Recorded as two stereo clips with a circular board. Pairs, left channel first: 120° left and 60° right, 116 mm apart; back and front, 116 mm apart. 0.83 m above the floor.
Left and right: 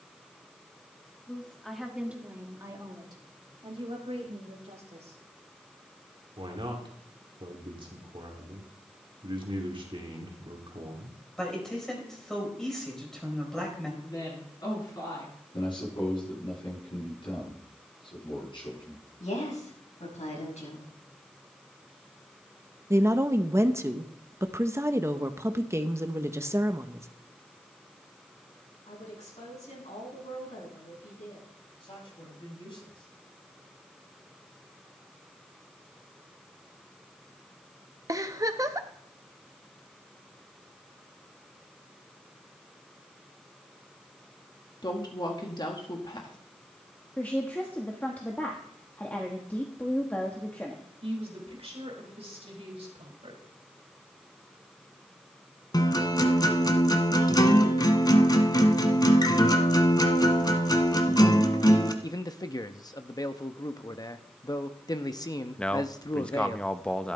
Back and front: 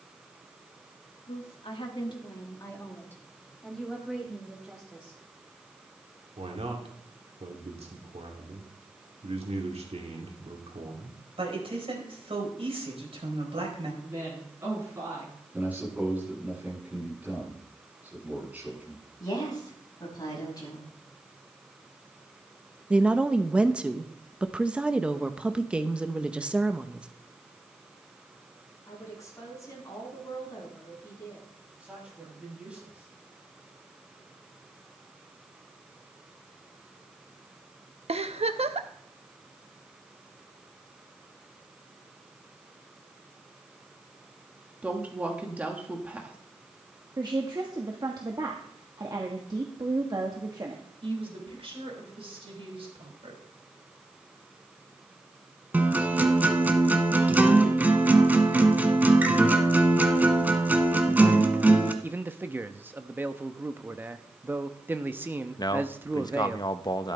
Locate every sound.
1.3 s a woman speaking: 165° right, 2 m; by 5.1 s 80° right, 3 m
6.4 s a man speaking: 20° right, 2.5 m
11.4 s a man speaking: 35° left, 4 m
14.0 s a woman speaking: 65° left, 7.5 m
15.5 s a man speaking: 75° left, 8 m
19.2 s a woman speaking: 125° left, 5.5 m
22.9 s a woman speaking: 65° right, 0.7 m
28.9 s a woman speaking: 120° left, 6 m
31.8 s a man speaking: 80° left, 6.5 m
38.1 s a giggle: 5° right, 0.7 m
44.8 s a woman speaking: 75° left, 1.6 m
47.2 s a woman speaking: 45° left, 1.3 m
51.0 s a woman speaking: 30° right, 4 m
55.7 s a guitar: 70° left, 1.2 m
62.0 s a man speaking: 70° left, 0.8 m
65.6 s a man speaking: 165° right, 0.7 m